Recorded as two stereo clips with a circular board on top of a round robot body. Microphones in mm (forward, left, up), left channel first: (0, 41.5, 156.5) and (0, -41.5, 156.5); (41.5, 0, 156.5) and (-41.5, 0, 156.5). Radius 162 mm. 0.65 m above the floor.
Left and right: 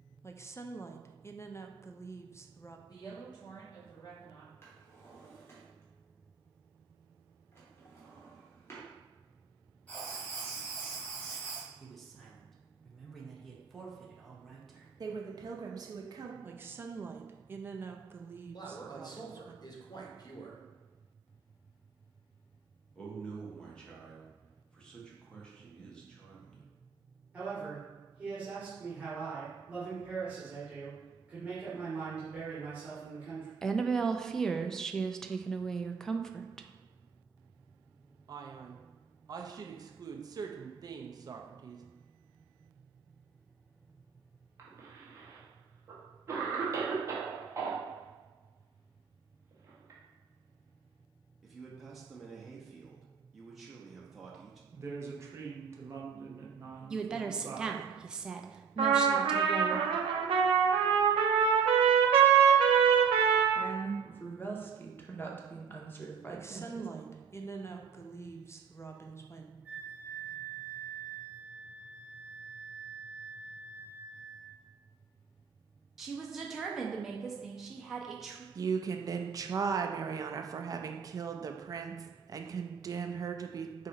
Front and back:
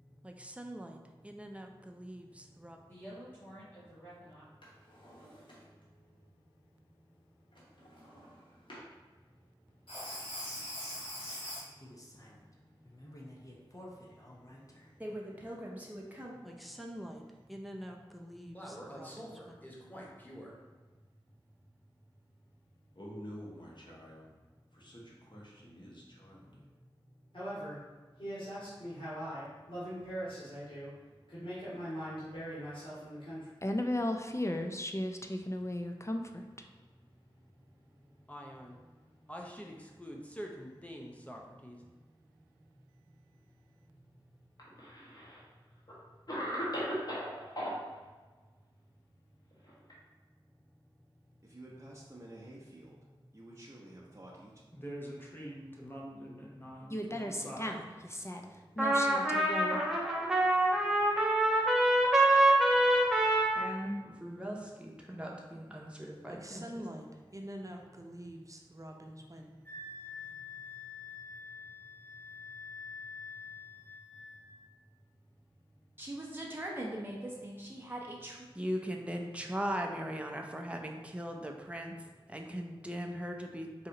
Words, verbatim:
like sunlight in and out the leaves, Rob. The yellow torrent of the Rappahannock. He was silent, remembering that he had forfeited all right to her. They were the pilgrims who had come. Like sunlight in and out the leaves. Flower of sulfur is quite pure. Oh no, my child, for such a question is charming. However, he has asked me how I, loving Paris as I do, could make up my mind to bury myself in the country. Annabelle fears she has taken away your comfort. I, um, I should exclude certain things, Socrates. If you had passed them in a hayfield, you would surely have thought each. There's a train to London at nine. You had better sit down, he said, motioning to Rowan. Anne Wrubelsky turned out to be an uncertified like sunlight in and out the leaves, robins went. She was determined to make us think she had a true... You can then try Mariana for having killed the prince and condemn her to be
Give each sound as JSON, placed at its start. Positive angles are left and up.
{"t": 0.2, "sound": "a woman speaking", "azimuth_deg": 115, "distance_m": 0.6}
{"t": 2.9, "sound": "a woman speaking", "azimuth_deg": 65, "distance_m": 1.9}
{"t": 4.6, "sound": "a drawer", "azimuth_deg": 30, "distance_m": 1.1}
{"t": 9.9, "sound": "writing", "azimuth_deg": 15, "distance_m": 1.2}
{"t": 11.8, "sound": "a man speaking", "azimuth_deg": 5, "distance_m": 1.1}
{"t": 15.0, "sound": "a woman speaking", "azimuth_deg": -115, "distance_m": 0.8}
{"t": 16.4, "sound": "a woman speaking", "azimuth_deg": -90, "distance_m": 0.6}
{"t": 18.5, "sound": "a man speaking", "azimuth_deg": 65, "distance_m": 1.2}
{"t": 22.9, "sound": "a man speaking", "azimuth_deg": 10, "distance_m": 1.2}
{"t": 27.3, "sound": "a man speaking", "azimuth_deg": -15, "distance_m": 1.7}
{"t": 33.6, "sound": "a woman speaking", "azimuth_deg": 10, "distance_m": 0.5}
{"t": 38.3, "sound": "a man speaking", "azimuth_deg": -70, "distance_m": 0.7}
{"t": 44.6, "sound": "a cough", "azimuth_deg": -35, "distance_m": 1.2}
{"t": 51.4, "sound": "a man speaking", "azimuth_deg": -175, "distance_m": 0.8}
{"t": 54.7, "sound": "a woman speaking", "azimuth_deg": -50, "distance_m": 1.1}
{"t": 56.9, "sound": "a woman speaking", "azimuth_deg": -15, "distance_m": 0.6}
{"t": 58.8, "sound": "a trumpet", "azimuth_deg": -95, "distance_m": 0.6}
{"t": 63.5, "sound": "a woman speaking", "azimuth_deg": 120, "distance_m": 1.0}
{"t": 66.3, "sound": "a woman speaking", "azimuth_deg": 140, "distance_m": 0.7}
{"t": 69.7, "sound": "a flute", "azimuth_deg": -40, "distance_m": 1.0}
{"t": 76.0, "sound": "a woman speaking", "azimuth_deg": -170, "distance_m": 0.8}
{"t": 78.5, "sound": "a woman speaking", "azimuth_deg": -110, "distance_m": 0.6}